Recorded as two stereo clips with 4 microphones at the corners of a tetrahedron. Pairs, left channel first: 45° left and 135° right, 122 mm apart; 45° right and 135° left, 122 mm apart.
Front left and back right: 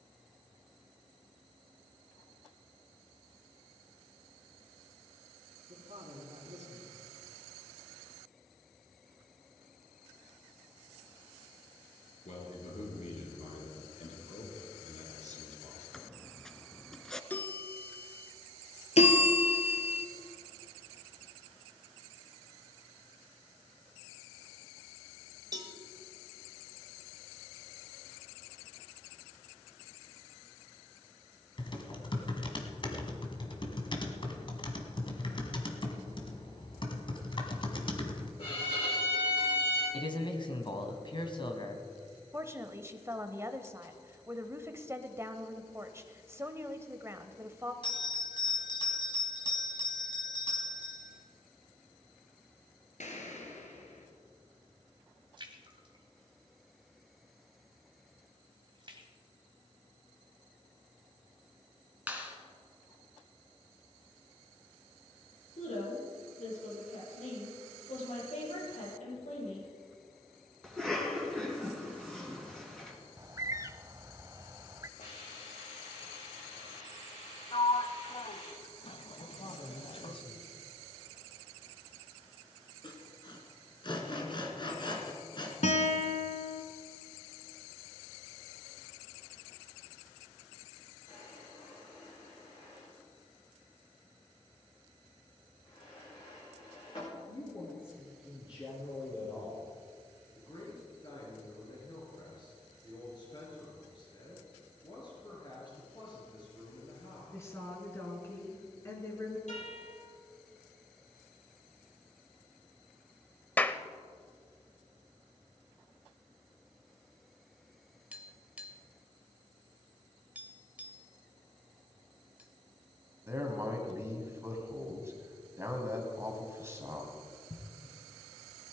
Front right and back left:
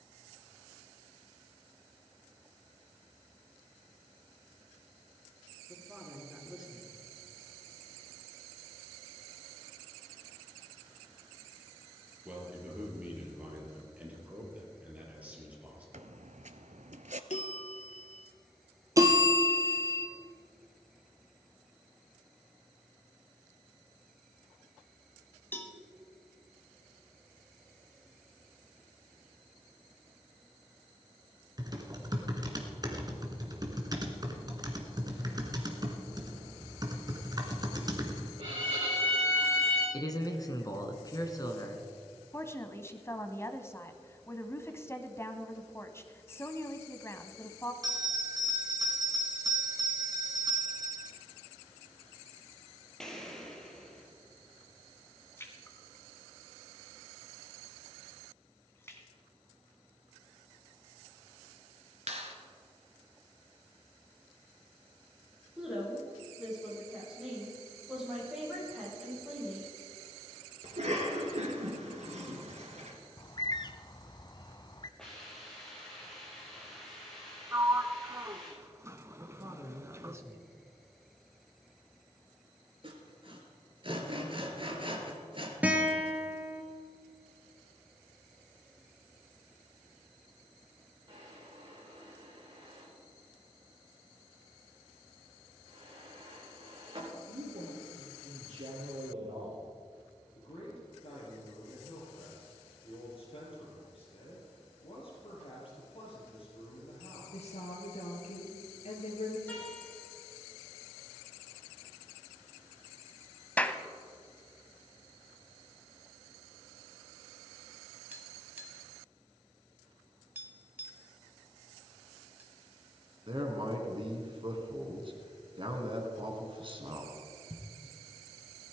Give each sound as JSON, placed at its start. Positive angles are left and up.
{"t": 5.7, "sound": "a man speaking", "azimuth_deg": -140, "distance_m": 3.5}
{"t": 12.2, "sound": "a man speaking", "azimuth_deg": 55, "distance_m": 4.0}
{"t": 15.9, "sound": "a squeak", "azimuth_deg": 130, "distance_m": 0.7}
{"t": 17.3, "sound": "a bell", "azimuth_deg": -30, "distance_m": 1.1}
{"t": 19.0, "sound": "a bell", "azimuth_deg": 75, "distance_m": 1.6}
{"t": 25.5, "sound": "a cowbell", "azimuth_deg": -105, "distance_m": 1.3}
{"t": 31.6, "sound": "typing on a keyboard", "azimuth_deg": 85, "distance_m": 1.9}
{"t": 38.4, "sound": "a violin", "azimuth_deg": 90, "distance_m": 5.5}
{"t": 39.9, "sound": "a man speaking", "azimuth_deg": 5, "distance_m": 1.9}
{"t": 42.3, "sound": "a woman speaking", "azimuth_deg": -90, "distance_m": 1.0}
{"t": 47.8, "sound": "a bell", "azimuth_deg": 85, "distance_m": 2.5}
{"t": 53.0, "sound": "an explosion", "azimuth_deg": 40, "distance_m": 2.5}
{"t": 55.4, "sound": "a splash", "azimuth_deg": -105, "distance_m": 2.0}
{"t": 62.1, "sound": "a clap", "azimuth_deg": 150, "distance_m": 2.0}
{"t": 65.6, "sound": "a woman speaking", "azimuth_deg": 50, "distance_m": 7.5}
{"t": 70.6, "sound": "a cough", "azimuth_deg": 130, "distance_m": 4.0}
{"t": 73.2, "sound": "a bird", "azimuth_deg": -80, "distance_m": 0.5}
{"t": 75.0, "sound": "a hiss", "azimuth_deg": 40, "distance_m": 6.0}
{"t": 77.5, "sound": "a sliding door", "azimuth_deg": 75, "distance_m": 0.7}
{"t": 79.2, "sound": "a man speaking", "azimuth_deg": 70, "distance_m": 1.8}
{"t": 82.8, "sound": "sawing", "azimuth_deg": 95, "distance_m": 2.5}
{"t": 85.6, "sound": "a guitar", "azimuth_deg": 60, "distance_m": 1.6}
{"t": 91.1, "sound": "a drawer", "azimuth_deg": 85, "distance_m": 6.5}
{"t": 97.3, "sound": "a man speaking", "azimuth_deg": 100, "distance_m": 5.5}
{"t": 100.3, "sound": "a man speaking", "azimuth_deg": -5, "distance_m": 5.0}
{"t": 107.3, "sound": "a woman speaking", "azimuth_deg": -20, "distance_m": 3.5}
{"t": 109.5, "sound": "a guitar", "azimuth_deg": 30, "distance_m": 6.5}
{"t": 113.6, "sound": "a clap", "azimuth_deg": 0, "distance_m": 0.8}
{"t": 118.1, "sound": "tapping", "azimuth_deg": 175, "distance_m": 1.3}
{"t": 123.3, "sound": "a man speaking", "azimuth_deg": 160, "distance_m": 2.5}
{"t": 127.5, "sound": "a thud", "azimuth_deg": 100, "distance_m": 2.5}